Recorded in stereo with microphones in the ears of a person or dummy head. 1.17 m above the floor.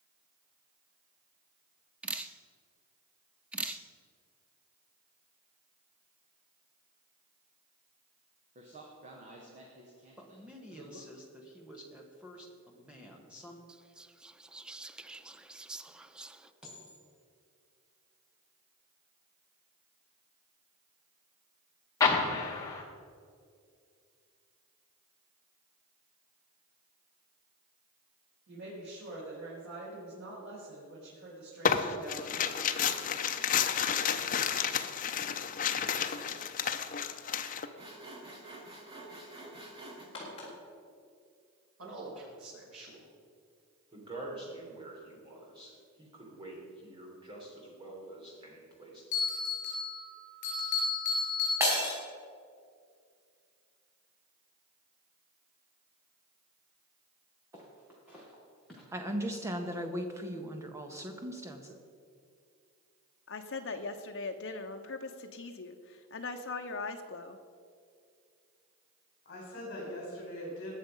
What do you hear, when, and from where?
2.0 s dripping: 5° right (ahead or behind), 0.6 m
8.6 s a man speaking: 35° right (ahead or behind), 1.1 m
10.2 s a man speaking: 5° right (ahead or behind), 1.5 m
13.7 s whispering: 5° right (ahead or behind), 0.6 m
16.6 s a dropped coin: 5° right (ahead or behind), 2.5 m
22.0 s an explosion: 20° left (ahead or behind), 0.7 m
28.5 s a woman speaking: 85° right, 5 m
31.6 s tearing paper: 40° left (ahead or behind), 0.7 m
37.8 s sawing: 25° right (ahead or behind), 1.8 m
40.1 s a crack: 30° left (ahead or behind), 3 m
41.8 s a man speaking: 85° right, 5.5 m
43.9 s a man speaking: 25° right (ahead or behind), 3 m
49.1 s a bell: 65° left (ahead or behind), 4 m
51.6 s breaking glass: 15° right (ahead or behind), 3 m
57.5 s footsteps: 15° right (ahead or behind), 4 m; by 58.8 s 5° left (ahead or behind), 4.5 m
58.9 s a woman speaking: 15° right (ahead or behind), 1.2 m
63.3 s a woman speaking: 60° left (ahead or behind), 1.1 m
69.2 s a woman speaking: 55° left (ahead or behind), 5 m